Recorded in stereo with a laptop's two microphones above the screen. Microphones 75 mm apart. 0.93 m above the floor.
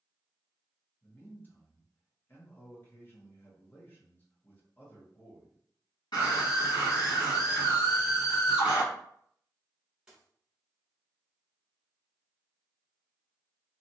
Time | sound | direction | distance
1.0 | a man speaking | 30° left (ahead or behind) | 1.0 m
6.1 | a scream | 70° left (ahead or behind) | 1.7 m
10.1 | a dropped coin | 10° right (ahead or behind) | 1.3 m